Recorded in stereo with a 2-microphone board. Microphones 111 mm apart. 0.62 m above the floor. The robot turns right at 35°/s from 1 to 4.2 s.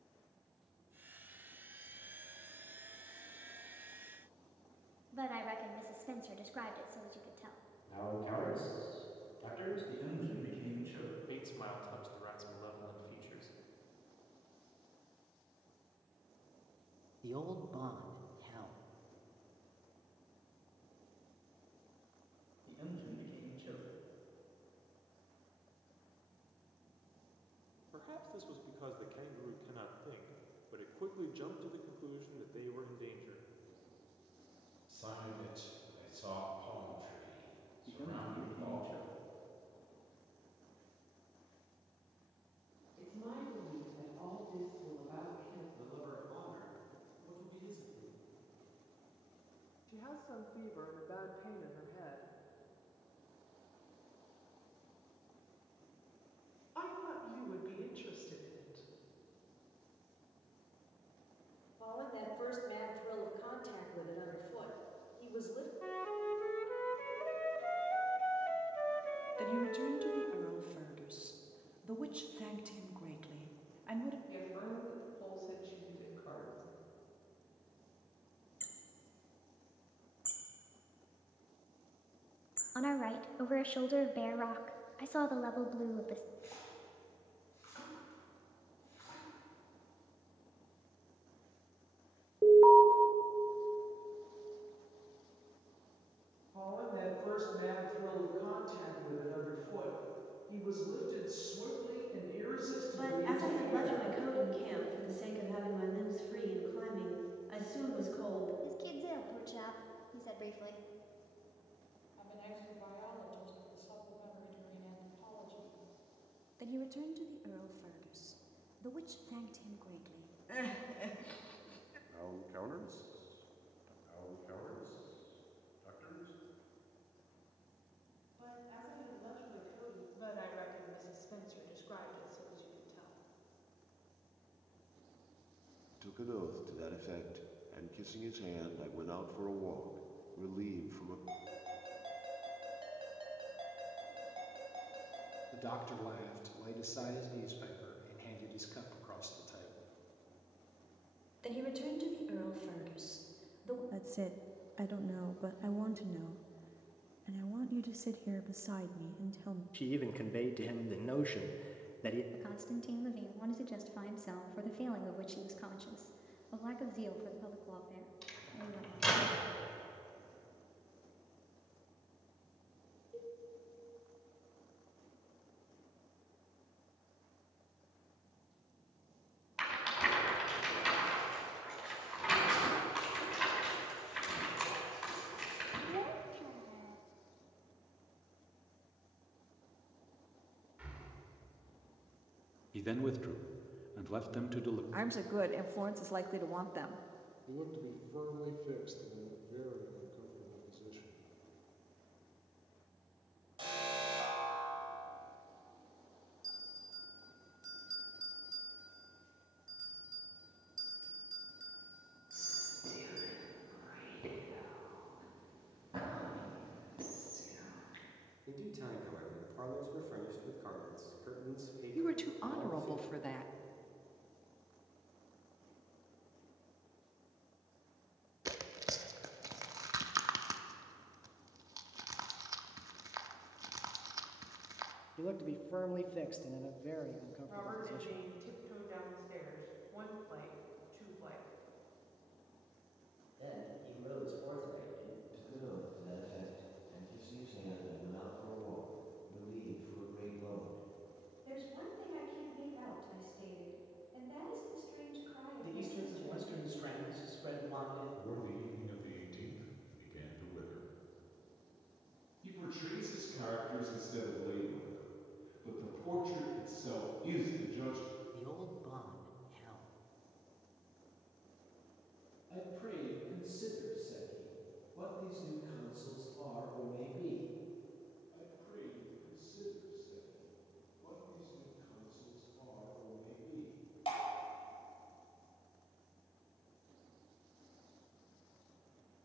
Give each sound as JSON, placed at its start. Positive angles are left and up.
{"t": 5.1, "sound": "a woman speaking", "side_deg": -20, "distance_m": 1.0}
{"t": 7.9, "sound": "a man speaking", "side_deg": 60, "distance_m": 4.0}
{"t": 9.9, "sound": "a man speaking", "side_deg": -25, "distance_m": 5.0}
{"t": 11.3, "sound": "a man speaking", "side_deg": 50, "distance_m": 1.9}
{"t": 17.2, "sound": "a man speaking", "side_deg": -40, "distance_m": 0.9}
{"t": 22.7, "sound": "a man speaking", "side_deg": -50, "distance_m": 3.0}
{"t": 27.9, "sound": "a man speaking", "side_deg": -55, "distance_m": 1.0}
{"t": 34.9, "sound": "a man speaking", "side_deg": -60, "distance_m": 1.9}
{"t": 37.9, "sound": "a man speaking", "side_deg": 35, "distance_m": 1.3}
{"t": 43.0, "sound": "a woman speaking", "side_deg": -20, "distance_m": 3.0}
{"t": 45.7, "sound": "a man speaking", "side_deg": -55, "distance_m": 4.0}
{"t": 49.9, "sound": "a woman speaking", "side_deg": 35, "distance_m": 0.8}
{"t": 56.8, "sound": "a woman speaking", "side_deg": 10, "distance_m": 2.5}
{"t": 61.8, "sound": "a woman speaking", "side_deg": 60, "distance_m": 2.0}
{"t": 65.8, "sound": "a flute", "side_deg": 15, "distance_m": 0.8}
{"t": 69.4, "sound": "a woman speaking", "side_deg": -10, "distance_m": 1.2}
{"t": 74.3, "sound": "a woman speaking", "side_deg": 45, "distance_m": 2.5}
{"t": 78.6, "sound": "hammering", "side_deg": 20, "distance_m": 1.3}
{"t": 82.8, "sound": "a woman speaking", "side_deg": 15, "distance_m": 0.6}
{"t": 86.4, "sound": "a splash", "side_deg": 25, "distance_m": 4.0}
{"t": 92.4, "sound": "an alarm", "side_deg": -25, "distance_m": 2.0}
{"t": 96.5, "sound": "a woman speaking", "side_deg": -40, "distance_m": 5.5}
{"t": 103.0, "sound": "a woman speaking", "side_deg": -5, "distance_m": 4.0}
{"t": 108.6, "sound": "a woman speaking", "side_deg": 40, "distance_m": 1.2}
{"t": 112.2, "sound": "a woman speaking", "side_deg": 70, "distance_m": 3.0}
{"t": 116.6, "sound": "a woman speaking", "side_deg": -30, "distance_m": 0.8}
{"t": 120.5, "sound": "crying", "side_deg": 15, "distance_m": 1.2}
{"t": 122.1, "sound": "a man speaking", "side_deg": -25, "distance_m": 0.8}
{"t": 124.0, "sound": "a man speaking", "side_deg": 20, "distance_m": 3.0}
{"t": 128.4, "sound": "a woman speaking", "side_deg": -65, "distance_m": 4.0}
{"t": 130.1, "sound": "a woman speaking", "side_deg": 40, "distance_m": 2.0}
{"t": 135.9, "sound": "a man speaking", "side_deg": -25, "distance_m": 0.9}
{"t": 141.3, "sound": "a ringtone", "side_deg": -55, "distance_m": 3.0}
{"t": 145.5, "sound": "a man speaking", "side_deg": 25, "distance_m": 1.4}
{"t": 151.4, "sound": "a woman speaking", "side_deg": -10, "distance_m": 2.0}
{"t": 153.9, "sound": "a woman speaking", "side_deg": -25, "distance_m": 0.6}
{"t": 159.7, "sound": "a man speaking", "side_deg": 15, "distance_m": 0.7}
{"t": 162.3, "sound": "a woman speaking", "side_deg": 10, "distance_m": 1.1}
{"t": 168.2, "sound": "a microwave", "side_deg": 5, "distance_m": 2.5}
{"t": 173.1, "sound": "a cowbell", "side_deg": -5, "distance_m": 4.0}
{"t": 179.6, "sound": "a rattle", "side_deg": -5, "distance_m": 4.5}
{"t": 185.9, "sound": "a child speaking", "side_deg": -65, "distance_m": 0.8}
{"t": 190.8, "sound": "breathing", "side_deg": -15, "distance_m": 1.6}
{"t": 192.7, "sound": "a man speaking", "side_deg": 0, "distance_m": 0.9}
{"t": 194.9, "sound": "a woman speaking", "side_deg": -25, "distance_m": 0.5}
{"t": 197.5, "sound": "a man speaking", "side_deg": -55, "distance_m": 1.4}
{"t": 203.6, "sound": "an alarm", "side_deg": -60, "distance_m": 3.0}
{"t": 206.4, "sound": "a bell", "side_deg": -35, "distance_m": 1.9}
{"t": 212.3, "sound": "whispering", "side_deg": -55, "distance_m": 4.0}
{"t": 218.5, "sound": "a man speaking", "side_deg": -35, "distance_m": 2.0}
{"t": 221.9, "sound": "a woman speaking", "side_deg": 10, "distance_m": 0.7}
{"t": 228.4, "sound": "tearing paper", "side_deg": -30, "distance_m": 0.6}
{"t": 235.2, "sound": "a man speaking", "side_deg": 10, "distance_m": 0.7}
{"t": 237.5, "sound": "a woman speaking", "side_deg": -25, "distance_m": 3.0}
{"t": 243.4, "sound": "a man speaking", "side_deg": -70, "distance_m": 4.0}
{"t": 245.3, "sound": "a man speaking", "side_deg": 10, "distance_m": 3.5}
{"t": 251.4, "sound": "a woman speaking", "side_deg": -60, "distance_m": 4.5}
{"t": 255.6, "sound": "a man speaking", "side_deg": -45, "distance_m": 3.0}
{"t": 258.2, "sound": "a man speaking", "side_deg": 40, "distance_m": 2.5}
{"t": 262.4, "sound": "a man speaking", "side_deg": -60, "distance_m": 5.0}
{"t": 268.3, "sound": "a man speaking", "side_deg": 0, "distance_m": 1.4}
{"t": 272.5, "sound": "a man speaking", "side_deg": -10, "distance_m": 5.5}
{"t": 278.3, "sound": "a man speaking", "side_deg": 55, "distance_m": 4.5}
{"t": 284.1, "sound": "dripping", "side_deg": 60, "distance_m": 3.5}